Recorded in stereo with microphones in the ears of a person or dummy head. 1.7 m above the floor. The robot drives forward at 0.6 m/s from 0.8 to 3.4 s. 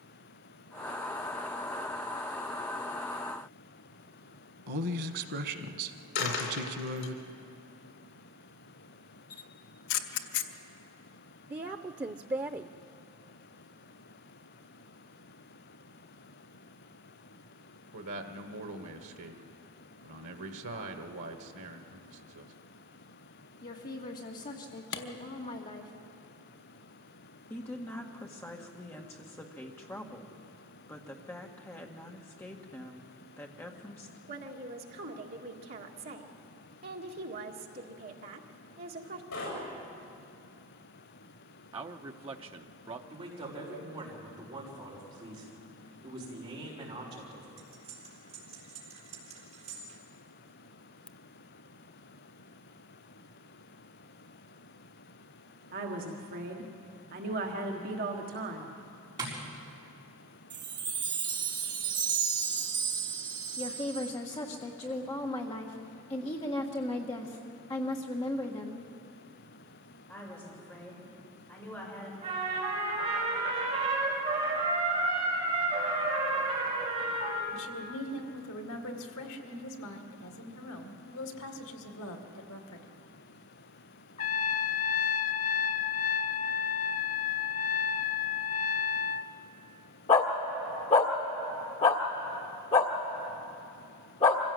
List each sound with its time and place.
4.7 s a man speaking: 70° right (ahead or behind), 1.2 m
6.2 s a dropped coin: 70° left (ahead or behind), 3 m
9.3 s a camera shutter: 65° left (ahead or behind), 1.1 m
11.5 s a woman speaking: 20° right (ahead or behind), 0.5 m
17.9 s a man speaking: 80° right, 1.1 m
23.6 s a woman speaking: 40° left (ahead or behind), 2.5 m
24.9 s a clap: 70° left (ahead or behind), 1.3 m
27.5 s a woman speaking: 10° left (ahead or behind), 1.9 m
34.3 s a woman speaking: 50° right (ahead or behind), 1.8 m
39.3 s knocking: 70° left (ahead or behind), 7.5 m
41.7 s a man speaking: 25° right (ahead or behind), 0.9 m
43.1 s a man speaking: 25° right (ahead or behind), 5.5 m
47.6 s cutlery clinking: 45° right (ahead or behind), 3.5 m
51.1 s a ringtone: 5° left (ahead or behind), 0.6 m
55.7 s a woman speaking: 45° right (ahead or behind), 1.5 m
59.2 s tapping: 20° right (ahead or behind), 4.5 m
60.5 s a chime: 20° right (ahead or behind), 0.8 m
63.6 s a woman speaking: 20° left (ahead or behind), 1.6 m
70.1 s a woman speaking: 10° left (ahead or behind), 6.5 m
72.2 s a trumpet: 30° right (ahead or behind), 6.5 m
77.5 s a woman speaking: 70° left (ahead or behind), 2 m
84.2 s a trumpet: 40° left (ahead or behind), 0.6 m
90.1 s a dog barking: 35° left (ahead or behind), 1.6 m